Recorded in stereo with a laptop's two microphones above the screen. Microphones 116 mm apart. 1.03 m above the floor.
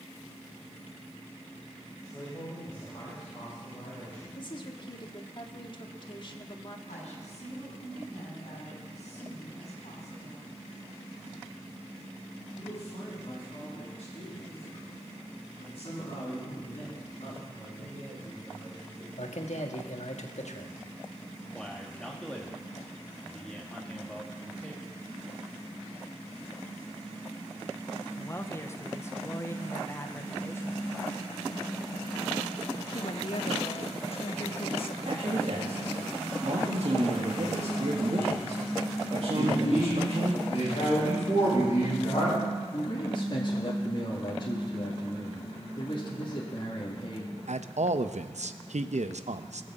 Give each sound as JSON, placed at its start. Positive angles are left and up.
{"t": 2.0, "sound": "a man speaking", "side_deg": 30, "distance_m": 5.0}
{"t": 4.3, "sound": "a woman speaking", "side_deg": 45, "distance_m": 1.8}
{"t": 6.9, "sound": "a woman speaking", "side_deg": 65, "distance_m": 7.0}
{"t": 12.6, "sound": "a man speaking", "side_deg": 55, "distance_m": 9.0}
{"t": 17.6, "sound": "a man speaking", "side_deg": 45, "distance_m": 8.5}
{"t": 19.2, "sound": "a man speaking", "side_deg": 75, "distance_m": 1.5}
{"t": 21.5, "sound": "a man speaking", "side_deg": 5, "distance_m": 2.0}
{"t": 28.2, "sound": "a man speaking", "side_deg": 20, "distance_m": 0.9}
{"t": 32.9, "sound": "a woman speaking", "side_deg": 55, "distance_m": 1.3}
{"t": 35.0, "sound": "a man speaking", "side_deg": -65, "distance_m": 2.0}
{"t": 39.3, "sound": "a man speaking", "side_deg": 55, "distance_m": 8.5}
{"t": 42.7, "sound": "a man speaking", "side_deg": 40, "distance_m": 2.5}
{"t": 47.5, "sound": "a man speaking", "side_deg": -75, "distance_m": 0.7}